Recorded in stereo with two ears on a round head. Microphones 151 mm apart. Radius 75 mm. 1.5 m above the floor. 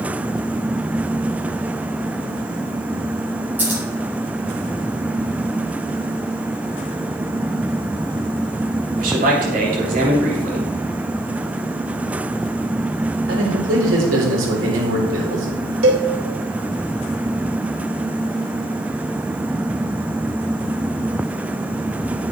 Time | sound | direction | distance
3.6 | scissors | 10° right (ahead or behind) | 5 m
9.0 | a man speaking | 55° right (ahead or behind) | 3.5 m
13.3 | a man speaking | 85° right | 4 m
15.8 | a cowbell | 75° right (ahead or behind) | 2.5 m